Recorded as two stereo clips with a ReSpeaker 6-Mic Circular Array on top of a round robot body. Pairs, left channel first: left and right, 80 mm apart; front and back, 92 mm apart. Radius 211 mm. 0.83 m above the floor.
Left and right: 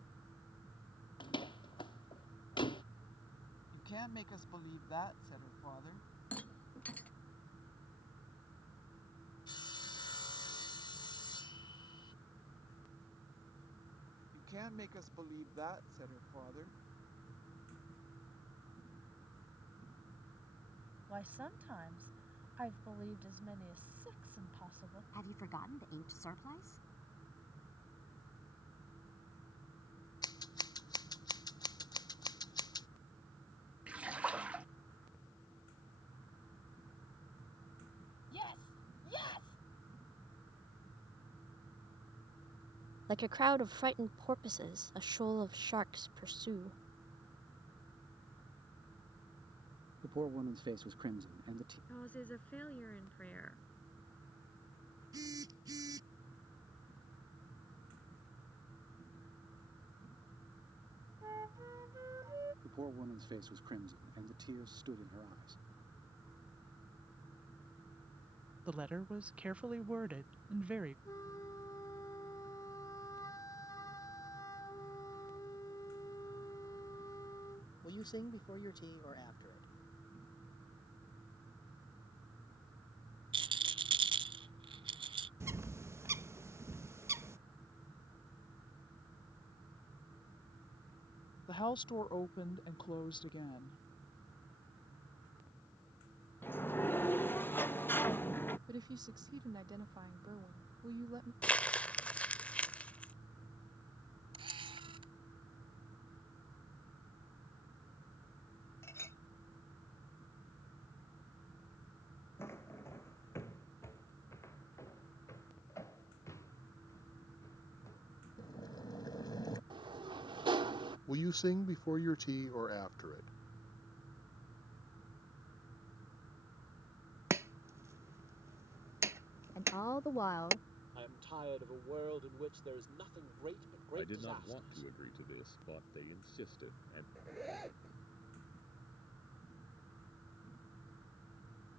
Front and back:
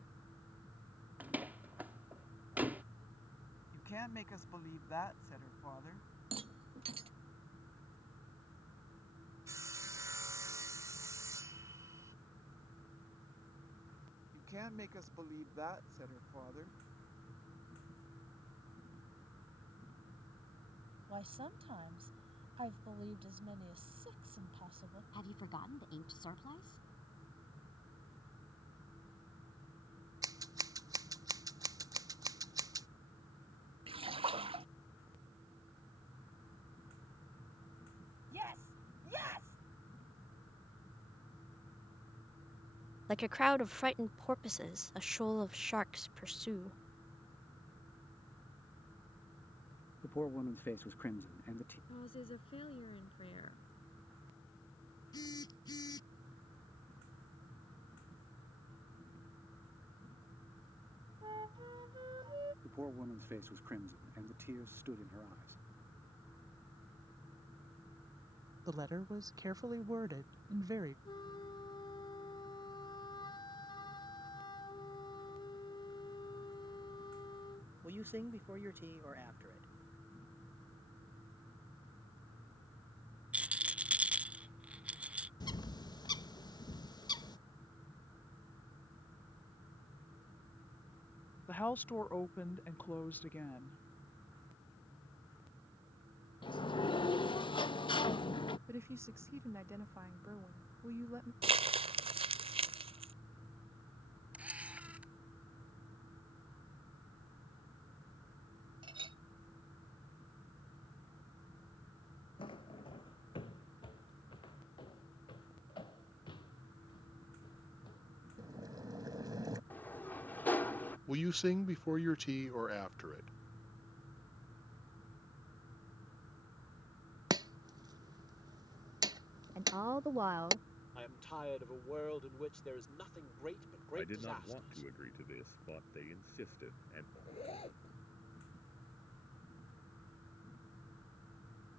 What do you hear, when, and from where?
1.2 s a door slam: 105° left
3.7 s a woman speaking: 65° left
6.3 s a rattle: 165° left
9.5 s sawing: 120° left
14.3 s a woman speaking: 130° right
21.1 s a woman speaking: 160° right
25.1 s a woman speaking: 35° left
30.2 s scissors: 130° left
33.9 s a splash: 165° right
38.3 s a shout: 115° left
43.1 s a woman speaking: 95° right
50.0 s a man speaking: 70° right
51.9 s a woman speaking: 20° left
55.1 s a phone buzzing: 45° right
61.2 s a flute: 145° right
62.6 s a man speaking: 115° right
68.7 s a woman speaking: 160° right
71.0 s a flute: 40° left
77.8 s a man speaking: 115° left
83.3 s a rattle: 105° right
85.4 s a bird: 35° right
91.5 s a woman speaking: 70° left
96.4 s a sliding door: 25° left
98.7 s a woman speaking: 120° right
101.4 s crumpling: 165° left
104.3 s a camera shutter: 105° right
108.8 s a clink: 150° left
112.4 s footsteps: 30° left; by 118.0 s 35° left
118.4 s boiling: 130° left
119.7 s a sliding door: 70° right
121.1 s a man speaking: 90° left
127.3 s chopping: 140° right
129.6 s a woman speaking: 125° left
130.9 s a man speaking: 85° right
133.9 s a man speaking: 65° left
137.2 s a zipper: straight ahead